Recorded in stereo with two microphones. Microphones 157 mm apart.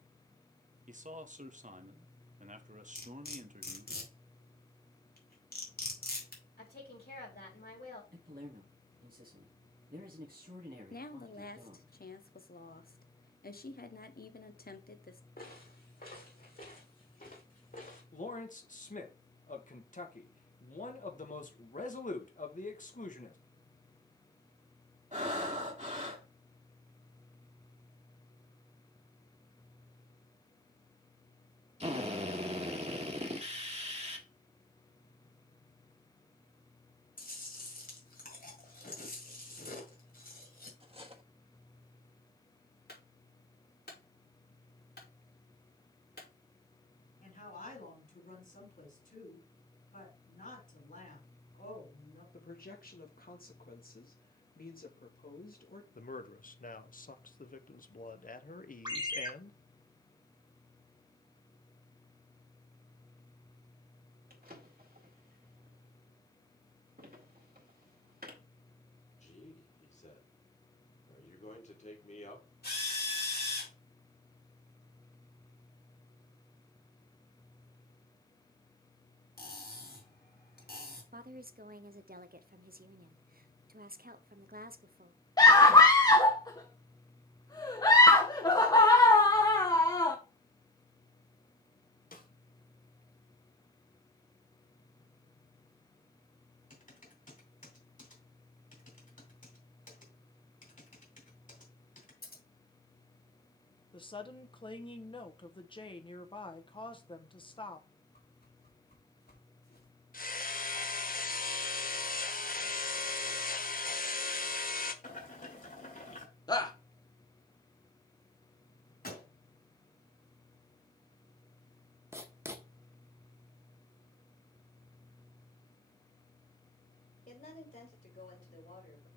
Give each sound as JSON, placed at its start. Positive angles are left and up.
{"t": 0.9, "sound": "a man speaking", "side_deg": -50, "distance_m": 0.9}
{"t": 3.0, "sound": "cutlery clinking", "side_deg": 70, "distance_m": 2.0}
{"t": 6.6, "sound": "a woman speaking", "side_deg": 80, "distance_m": 3.5}
{"t": 8.1, "sound": "a man speaking", "side_deg": -65, "distance_m": 1.6}
{"t": 10.9, "sound": "a woman speaking", "side_deg": 70, "distance_m": 1.0}
{"t": 15.4, "sound": "footsteps", "side_deg": 65, "distance_m": 4.0}
{"t": 18.1, "sound": "a man speaking", "side_deg": 55, "distance_m": 1.4}
{"t": 25.1, "sound": "breathing", "side_deg": -50, "distance_m": 1.6}
{"t": 31.8, "sound": "a drill", "side_deg": -40, "distance_m": 1.3}
{"t": 37.2, "sound": "chewing", "side_deg": 60, "distance_m": 2.0}
{"t": 40.8, "sound": "cutlery clinking", "side_deg": -40, "distance_m": 1.2}
{"t": 42.9, "sound": "a clunk", "side_deg": 80, "distance_m": 2.5}
{"t": 47.2, "sound": "a woman speaking", "side_deg": 60, "distance_m": 3.5}
{"t": 52.3, "sound": "a man speaking", "side_deg": 65, "distance_m": 1.8}
{"t": 56.0, "sound": "a man speaking", "side_deg": 60, "distance_m": 0.8}
{"t": 58.9, "sound": "a ringtone", "side_deg": -30, "distance_m": 1.0}
{"t": 64.3, "sound": "a drawer", "side_deg": -65, "distance_m": 2.0}
{"t": 69.1, "sound": "a man speaking", "side_deg": 45, "distance_m": 1.9}
{"t": 72.6, "sound": "a drill", "side_deg": 80, "distance_m": 3.5}
{"t": 79.4, "sound": "cutlery clinking", "side_deg": 70, "distance_m": 3.5}
{"t": 81.1, "sound": "a woman speaking", "side_deg": -65, "distance_m": 0.7}
{"t": 85.4, "sound": "a scream", "side_deg": 25, "distance_m": 0.7}
{"t": 92.1, "sound": "a snare drum", "side_deg": 60, "distance_m": 1.4}
{"t": 96.7, "sound": "typing on a keyboard", "side_deg": 55, "distance_m": 3.0}
{"t": 102.2, "sound": "scissors", "side_deg": 70, "distance_m": 3.5}
{"t": 103.9, "sound": "a woman speaking", "side_deg": 30, "distance_m": 1.0}
{"t": 108.2, "sound": "a whoosh", "side_deg": 75, "distance_m": 3.0}
{"t": 110.1, "sound": "hammering", "side_deg": 60, "distance_m": 0.8}
{"t": 115.0, "sound": "boiling", "side_deg": 55, "distance_m": 2.0}
{"t": 116.5, "sound": "a shout", "side_deg": 25, "distance_m": 1.0}
{"t": 119.0, "sound": "a pop", "side_deg": 65, "distance_m": 2.5}
{"t": 122.1, "sound": "writing", "side_deg": -15, "distance_m": 1.1}
{"t": 127.3, "sound": "a woman speaking", "side_deg": 65, "distance_m": 3.5}